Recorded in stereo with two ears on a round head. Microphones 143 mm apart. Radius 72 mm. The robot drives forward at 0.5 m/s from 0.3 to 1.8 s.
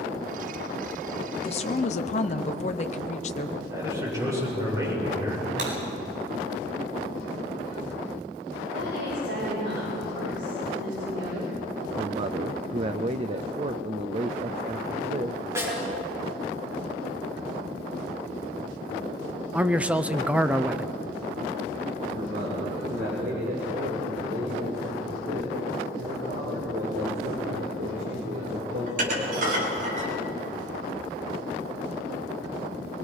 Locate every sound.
1.3 s a woman speaking: 35° left (ahead or behind), 1.2 m; by 3.6 s 45° left (ahead or behind), 1.0 m
3.7 s a man speaking: 20° right (ahead or behind), 7 m
5.6 s breaking glass: 85° right, 9 m
8.7 s a woman speaking: 75° right (ahead or behind), 6.5 m
12.0 s a man speaking: 40° right (ahead or behind), 0.5 m
15.6 s a snare drum: 15° right (ahead or behind), 6 m
19.5 s a man speaking: 10° right (ahead or behind), 0.6 m
22.1 s a man speaking: 55° right (ahead or behind), 5 m
28.9 s dishes clattering: 50° right (ahead or behind), 3.5 m